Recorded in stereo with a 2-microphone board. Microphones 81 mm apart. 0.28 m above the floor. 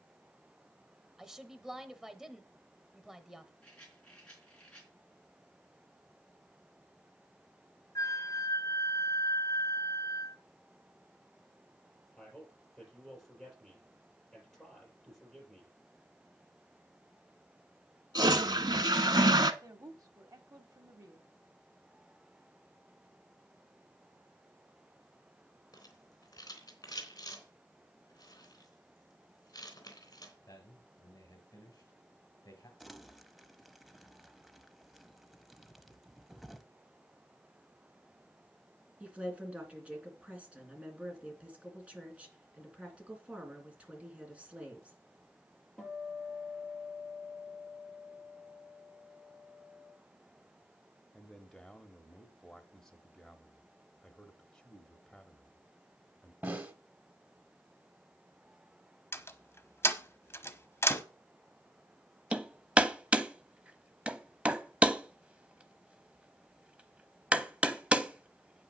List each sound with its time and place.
1.2 s a woman speaking: 5° right (ahead or behind), 1.0 m
3.6 s a rattle: 10° left (ahead or behind), 4 m
8.0 s a flute: 45° left (ahead or behind), 2 m
12.2 s a man speaking: centre (ahead or behind), 7 m
18.1 s a toilet flushing: 60° right (ahead or behind), 0.8 m
19.6 s a woman speaking: 45° right (ahead or behind), 1.3 m
25.7 s a rattle: 50° left (ahead or behind), 3.5 m
30.5 s a man speaking: 45° left (ahead or behind), 1.9 m
32.8 s crumpling: centre (ahead or behind), 0.7 m
39.0 s a woman speaking: 15° right (ahead or behind), 3.5 m
45.8 s a guitar: centre (ahead or behind), 5.5 m
51.1 s a man speaking: 5° left (ahead or behind), 1.1 m
56.4 s a snare drum: 25° right (ahead or behind), 1.3 m
59.1 s a door slam: 30° left (ahead or behind), 1.0 m
62.3 s hammering: 15° right (ahead or behind), 0.8 m